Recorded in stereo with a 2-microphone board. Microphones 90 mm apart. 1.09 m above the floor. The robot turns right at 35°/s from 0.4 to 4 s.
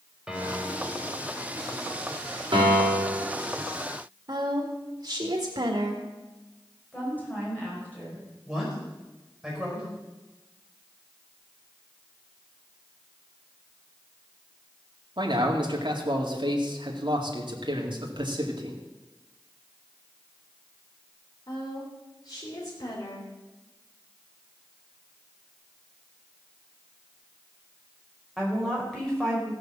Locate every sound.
0.3 s a piano: 10° right (ahead or behind), 3 m; by 1.1 s 30° right (ahead or behind), 3 m
2.5 s a piano: 70° right (ahead or behind), 3.5 m; by 3.3 s 45° right (ahead or behind), 3.5 m
4.3 s a woman speaking: 60° right (ahead or behind), 1.9 m
6.9 s a woman speaking: 20° left (ahead or behind), 6 m
8.5 s a man speaking: 5° right (ahead or behind), 5 m
15.2 s a man speaking: 65° right (ahead or behind), 2 m
21.5 s a woman speaking: 45° left (ahead or behind), 3.5 m
28.4 s a woman speaking: 5° left (ahead or behind), 4.5 m